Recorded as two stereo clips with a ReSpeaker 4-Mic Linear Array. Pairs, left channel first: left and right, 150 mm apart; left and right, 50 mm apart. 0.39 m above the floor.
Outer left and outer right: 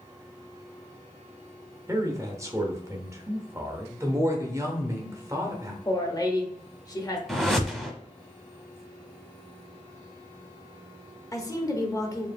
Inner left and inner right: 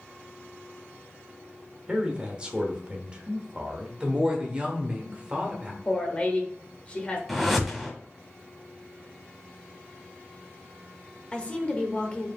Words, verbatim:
Carry that sort of thing too far. The more the young Ming thought about it. Poor lady. She has... I seem to be walking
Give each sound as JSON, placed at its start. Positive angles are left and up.
{"t": 1.9, "sound": "a man speaking", "side_deg": -20, "distance_m": 0.8}
{"t": 4.0, "sound": "a woman speaking", "side_deg": -20, "distance_m": 1.1}
{"t": 5.8, "sound": "a woman speaking", "side_deg": 25, "distance_m": 1.0}
{"t": 7.3, "sound": "a whoosh", "side_deg": 0, "distance_m": 0.9}
{"t": 11.3, "sound": "a woman speaking", "side_deg": 25, "distance_m": 0.8}